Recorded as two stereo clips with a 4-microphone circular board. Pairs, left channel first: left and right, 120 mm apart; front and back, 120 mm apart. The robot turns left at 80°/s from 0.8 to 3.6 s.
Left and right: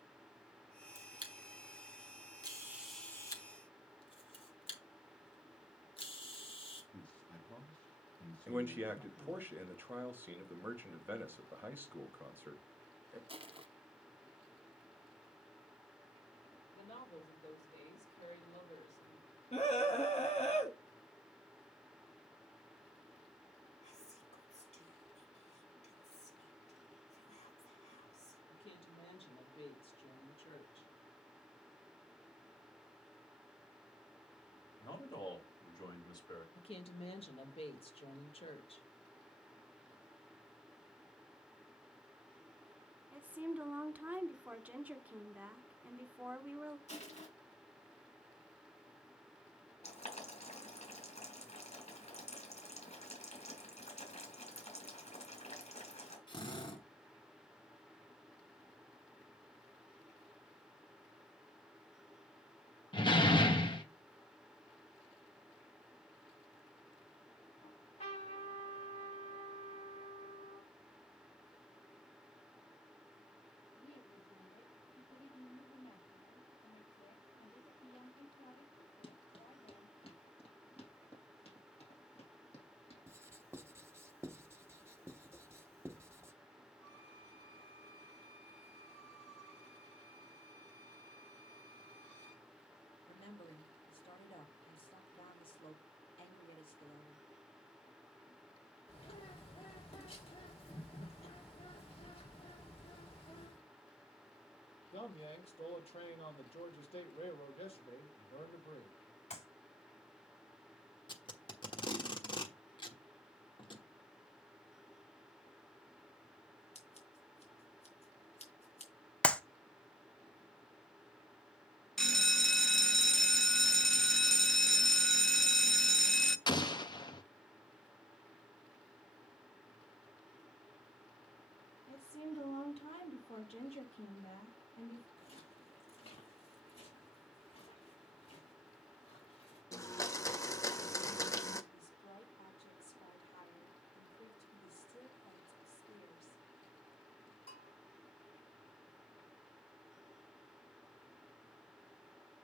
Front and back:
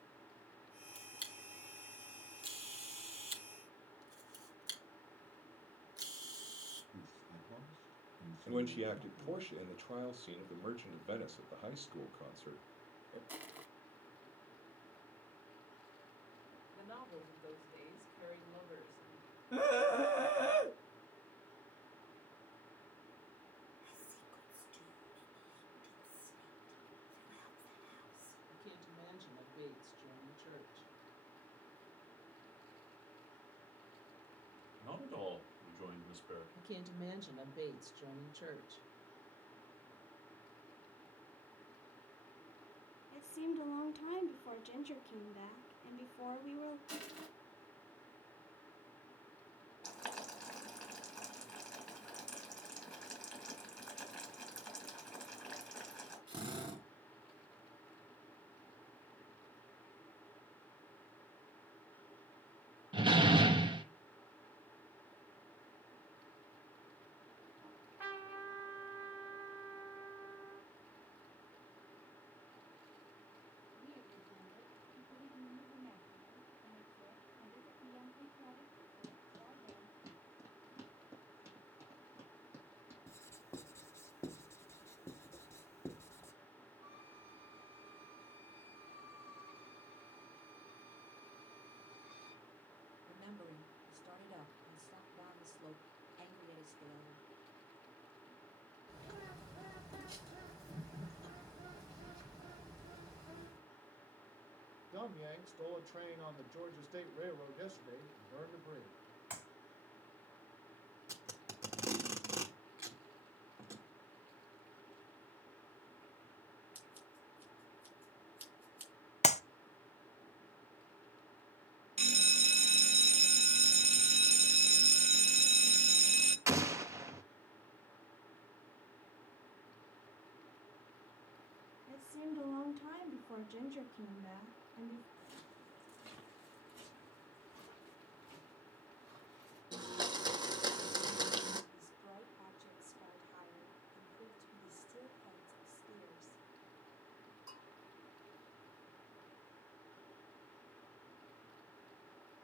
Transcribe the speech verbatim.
And when she acted Portia in the trial scene of The Merchant of Venice at the high school concert. The novels of those days carried lovers. I can't imagine my bids during the church. Not at all, rejoined Miss Barrett. I can't imagine a Bates joining church. It seemed a long time before Ginger came back, and before we were... Remembering, he started up and slapped down the slope, angry at his failure. Dumb Yank stole a train on the Georgia State Railroad yesterday and burned the bridge. It seemed a long time before Ginger came back, and these bright objects spread higher and proved to be the still points of spears.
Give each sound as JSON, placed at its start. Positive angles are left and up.
{"t": 0.9, "sound": "a camera shutter", "azimuth_deg": -25, "distance_m": 1.6}
{"t": 6.9, "sound": "a man speaking", "azimuth_deg": 170, "distance_m": 0.9}
{"t": 8.5, "sound": "a man speaking", "azimuth_deg": -160, "distance_m": 1.5}
{"t": 13.3, "sound": "crushing", "azimuth_deg": -110, "distance_m": 0.8}
{"t": 16.7, "sound": "a woman speaking", "azimuth_deg": 110, "distance_m": 4.5}
{"t": 19.5, "sound": "a scream", "azimuth_deg": 75, "distance_m": 2.5}
{"t": 23.8, "sound": "whispering", "azimuth_deg": 100, "distance_m": 5.5}
{"t": 28.5, "sound": "a woman speaking", "azimuth_deg": 125, "distance_m": 2.5}
{"t": 34.8, "sound": "a man speaking", "azimuth_deg": 140, "distance_m": 3.0}
{"t": 36.5, "sound": "a woman speaking", "azimuth_deg": 120, "distance_m": 1.6}
{"t": 43.1, "sound": "a woman speaking", "azimuth_deg": -15, "distance_m": 1.1}
{"t": 46.9, "sound": "crushing", "azimuth_deg": 95, "distance_m": 6.5}
{"t": 49.8, "sound": "boiling", "azimuth_deg": 85, "distance_m": 3.0}
{"t": 56.3, "sound": "a drill", "azimuth_deg": 135, "distance_m": 4.0}
{"t": 62.9, "sound": "a door slam", "azimuth_deg": 135, "distance_m": 1.0}
{"t": 67.6, "sound": "a trumpet", "azimuth_deg": 105, "distance_m": 4.5}
{"t": 73.8, "sound": "a woman speaking", "azimuth_deg": 115, "distance_m": 5.0}
{"t": 79.0, "sound": "running footsteps", "azimuth_deg": 120, "distance_m": 3.0}
{"t": 83.1, "sound": "writing", "azimuth_deg": -45, "distance_m": 0.9}
{"t": 86.8, "sound": "a violin", "azimuth_deg": 110, "distance_m": 7.0}
{"t": 93.1, "sound": "a woman speaking", "azimuth_deg": 130, "distance_m": 2.5}
{"t": 98.9, "sound": "a bird", "azimuth_deg": 125, "distance_m": 3.5}
{"t": 104.9, "sound": "a man speaking", "azimuth_deg": 120, "distance_m": 2.0}
{"t": 109.3, "sound": "a clap", "azimuth_deg": 105, "distance_m": 3.5}
{"t": 111.1, "sound": "tape being pulled", "azimuth_deg": 120, "distance_m": 1.2}
{"t": 116.8, "sound": "scissors", "azimuth_deg": 105, "distance_m": 3.5}
{"t": 119.2, "sound": "a clap", "azimuth_deg": 10, "distance_m": 0.6}
{"t": 122.0, "sound": "a bell", "azimuth_deg": 175, "distance_m": 0.6}
{"t": 126.5, "sound": "an explosion", "azimuth_deg": 125, "distance_m": 0.6}
{"t": 131.9, "sound": "a woman speaking", "azimuth_deg": 115, "distance_m": 1.9}
{"t": 135.2, "sound": "footsteps", "azimuth_deg": 115, "distance_m": 4.0}
{"t": 139.7, "sound": "a blender", "azimuth_deg": 145, "distance_m": 0.9}
{"t": 141.7, "sound": "a woman speaking", "azimuth_deg": 120, "distance_m": 4.5}
{"t": 147.5, "sound": "a bell", "azimuth_deg": 120, "distance_m": 5.0}